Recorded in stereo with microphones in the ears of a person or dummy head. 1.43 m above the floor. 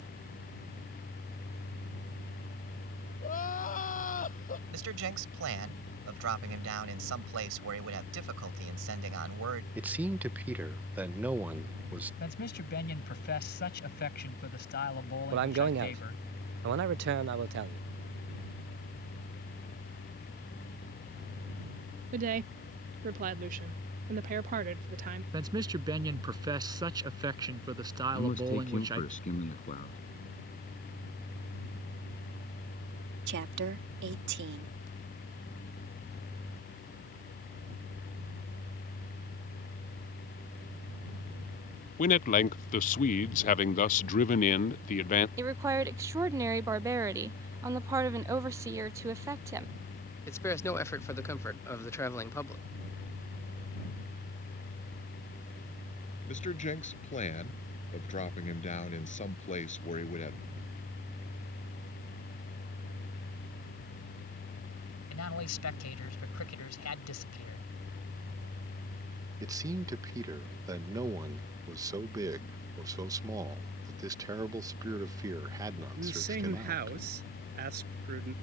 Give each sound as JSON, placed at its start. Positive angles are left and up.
{"t": 3.2, "sound": "crying", "side_deg": 45}
{"t": 4.7, "sound": "a man speaking", "side_deg": -75}
{"t": 9.8, "sound": "a man speaking", "side_deg": -5}
{"t": 12.2, "sound": "a man speaking", "side_deg": 55}
{"t": 15.3, "sound": "a man speaking", "side_deg": -55}
{"t": 22.1, "sound": "a woman speaking", "side_deg": -40}
{"t": 25.3, "sound": "a man speaking", "side_deg": -20}
{"t": 28.1, "sound": "a man speaking", "side_deg": 40}
{"t": 33.3, "sound": "a woman speaking", "side_deg": -60}
{"t": 42.0, "sound": "a man speaking", "side_deg": 40}
{"t": 45.4, "sound": "a woman speaking", "side_deg": -20}
{"t": 50.3, "sound": "a man speaking", "side_deg": 15}
{"t": 56.3, "sound": "a man speaking", "side_deg": 40}
{"t": 65.1, "sound": "a man speaking", "side_deg": 90}
{"t": 69.4, "sound": "a man speaking", "side_deg": -15}
{"t": 76.0, "sound": "a man speaking", "side_deg": -45}